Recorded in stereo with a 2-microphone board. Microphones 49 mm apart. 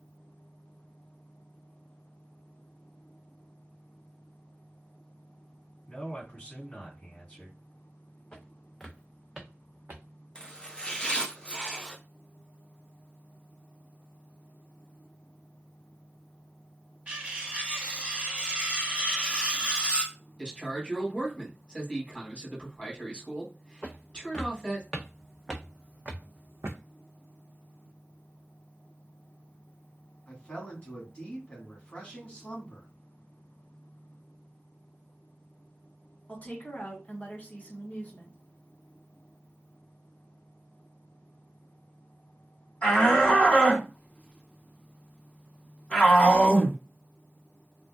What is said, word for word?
No, I presume not, he answered. Discharge your old workman, says the economist of the proprietary school. Turn off that... I fell into a deep and refreshing slumber. I'll take her out and let her see some amusement. Ah! Ow!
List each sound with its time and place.
5.9 s a man speaking: 25° left (ahead or behind), 2.0 m
8.3 s footsteps: 20° left (ahead or behind), 1.5 m; by 10.1 s 55° right (ahead or behind), 0.9 m
10.3 s chopping: 20° left (ahead or behind), 1.3 m
17.1 s cutlery clinking: 25° right (ahead or behind), 0.6 m
20.4 s a man speaking: 20° left (ahead or behind), 1.6 m
23.8 s footsteps: 25° left (ahead or behind), 1.4 m; by 26.8 s 60° right (ahead or behind), 0.6 m
30.3 s a man speaking: 25° left (ahead or behind), 1.6 m
36.3 s a woman speaking: 30° left (ahead or behind), 1.5 m
42.8 s a shout: 30° left (ahead or behind), 1.8 m